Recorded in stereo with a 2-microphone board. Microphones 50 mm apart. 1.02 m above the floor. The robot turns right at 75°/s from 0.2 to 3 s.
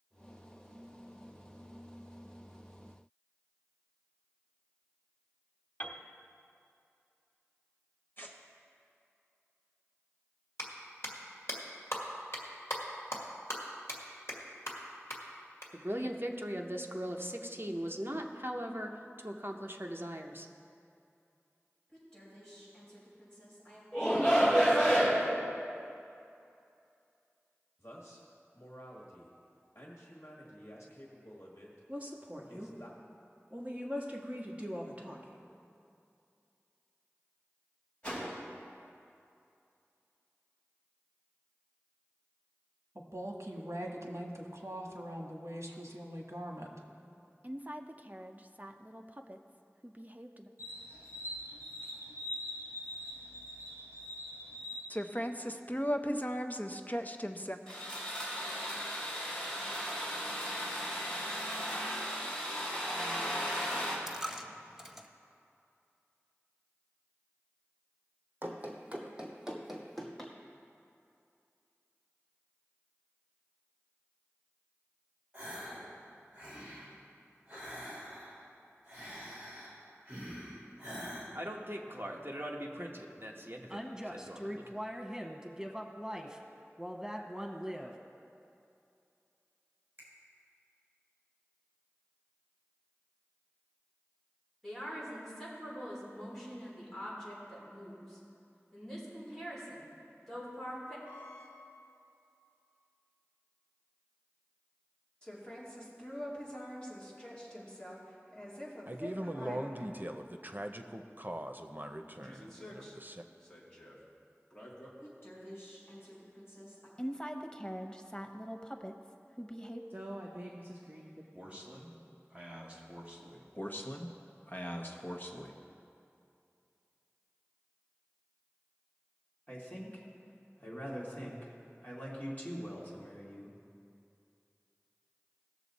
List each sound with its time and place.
5.8 s a piano: 35° left (ahead or behind), 1.1 m
8.2 s tearing paper: 45° left (ahead or behind), 1.1 m
10.6 s a clap: 60° left (ahead or behind), 1.8 m
15.7 s a woman speaking: 45° right (ahead or behind), 0.8 m
21.9 s a woman speaking: 20° left (ahead or behind), 5 m
23.9 s a shout: 15° left (ahead or behind), 4 m
27.8 s a man speaking: 65° left (ahead or behind), 1.6 m
31.9 s a woman speaking: 25° right (ahead or behind), 1.6 m
38.0 s a whoosh: 25° left (ahead or behind), 4.5 m
43.0 s a woman speaking: 70° right (ahead or behind), 1.4 m
47.4 s a woman speaking: 30° right (ahead or behind), 0.6 m
50.6 s a squeak: 55° right (ahead or behind), 3 m
54.9 s a woman speaking: 35° left (ahead or behind), 0.6 m
57.7 s sawing: 20° left (ahead or behind), 2.5 m
64.1 s a dropped coin: 5° right (ahead or behind), 0.9 m
68.4 s running footsteps: 40° right (ahead or behind), 1.6 m; by 70.3 s 10° left (ahead or behind), 1.9 m
75.3 s a gasp: 20° right (ahead or behind), 3 m
81.3 s a man speaking: 45° right (ahead or behind), 1.1 m
83.7 s a woman speaking: 10° right (ahead or behind), 0.9 m
90.0 s a finger snap: 40° right (ahead or behind), 4 m
94.6 s a woman speaking: 10° left (ahead or behind), 3.5 m
101.1 s a squeak: 30° right (ahead or behind), 3.5 m
105.2 s a woman speaking: 20° left (ahead or behind), 2.5 m
108.9 s a man speaking: 40° right (ahead or behind), 0.6 m
112.2 s a man speaking: 15° left (ahead or behind), 2.5 m
115.0 s a woman speaking: 45° left (ahead or behind), 3.5 m
117.0 s a woman speaking: 15° left (ahead or behind), 0.8 m
119.9 s a woman speaking: 40° right (ahead or behind), 0.8 m
121.3 s a man speaking: 25° right (ahead or behind), 1.9 m
123.5 s a man speaking: 40° left (ahead or behind), 1.1 m
129.5 s a man speaking: 35° left (ahead or behind), 2 m